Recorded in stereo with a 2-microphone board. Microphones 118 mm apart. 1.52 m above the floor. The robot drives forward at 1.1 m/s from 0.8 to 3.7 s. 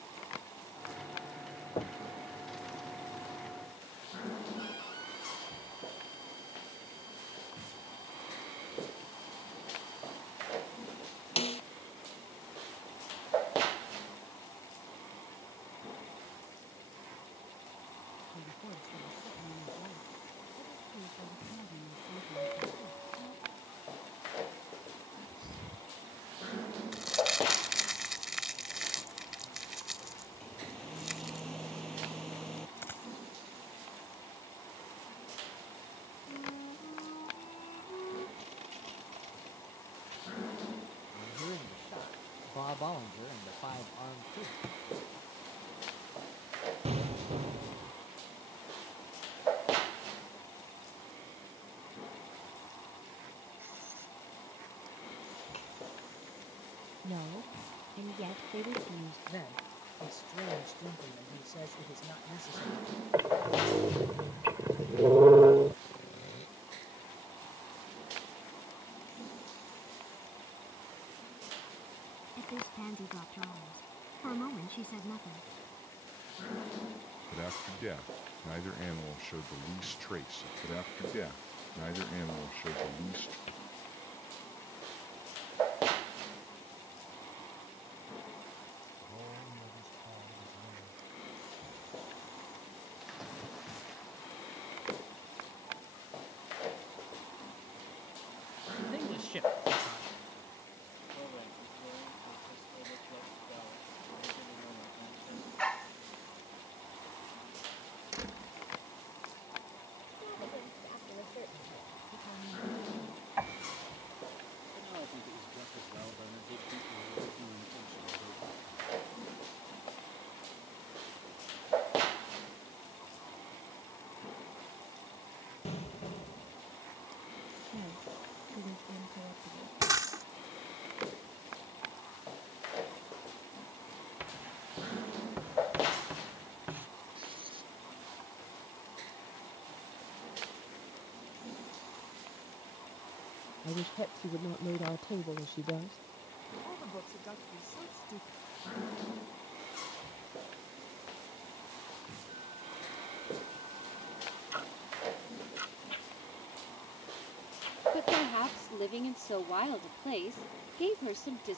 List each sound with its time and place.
1.8 s knocking: 50° left (ahead or behind)
4.5 s a violin: 40° left (ahead or behind)
11.4 s a snare drum: 60° left (ahead or behind)
18.3 s a woman speaking: 55° left (ahead or behind)
22.4 s a piano: 15° left (ahead or behind)
25.1 s a sneeze: 40° right (ahead or behind)
26.9 s crumpling: 5° right (ahead or behind)
30.4 s a hair dryer: 5° left (ahead or behind)
32.8 s a dropped coin: 20° left (ahead or behind)
36.3 s a flute: 65° left (ahead or behind)
38.4 s crushing: 75° right (ahead or behind)
41.1 s a man speaking: 55° left (ahead or behind)
44.6 s a drawer: 20° right (ahead or behind)
46.9 s an explosion: 65° right (ahead or behind)
53.6 s writing: 20° right (ahead or behind)
55.5 s breaking glass: 70° left (ahead or behind)
57.0 s a woman speaking: 70° right (ahead or behind)
59.3 s a man speaking: 30° left (ahead or behind)
63.1 s a squeak: 30° right (ahead or behind)
65.8 s sawing: 70° left (ahead or behind)
72.4 s a woman speaking: 10° left (ahead or behind)
77.3 s a man speaking: centre (ahead or behind)
80.6 s a man speaking: 15° left (ahead or behind)
83.5 s a cupboard door: 65° left (ahead or behind)
89.0 s a man speaking: 90° right
93.0 s a splash: centre (ahead or behind)
98.9 s a man speaking: 10° right (ahead or behind)
101.1 s a man speaking: 60° left (ahead or behind)
105.6 s a dog barking: 10° left (ahead or behind)
108.1 s a door slam: 30° right (ahead or behind)
110.0 s a woman speaking: 85° left
113.4 s a piano: 20° right (ahead or behind)
114.8 s a man speaking: 50° right (ahead or behind)
119.9 s chopping: 55° left (ahead or behind)
125.7 s an explosion: 65° left (ahead or behind)
127.7 s a woman speaking: 75° right (ahead or behind)
129.8 s breaking glass: 30° right (ahead or behind)
134.2 s writing: 15° right (ahead or behind)
137.2 s writing: 50° right (ahead or behind)
143.6 s a woman speaking: 35° left (ahead or behind)
146.6 s a woman speaking: 20° left (ahead or behind)
152.3 s a flute: 65° right (ahead or behind)
154.5 s ticking: 20° right (ahead or behind)
155.9 s a whoosh: 55° left (ahead or behind)
157.9 s a woman speaking: 70° left (ahead or behind)